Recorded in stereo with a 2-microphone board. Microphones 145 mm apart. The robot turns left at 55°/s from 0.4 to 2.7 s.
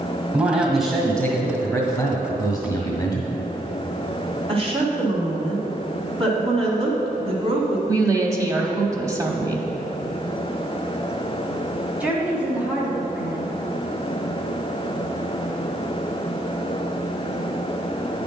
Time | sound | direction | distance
0.3 | a man speaking | 10° right (ahead or behind) | 1.7 m
4.5 | a woman speaking | 40° right (ahead or behind) | 1.8 m
7.9 | a woman speaking | 20° right (ahead or behind) | 0.9 m
12.0 | a woman speaking | 10° right (ahead or behind) | 2 m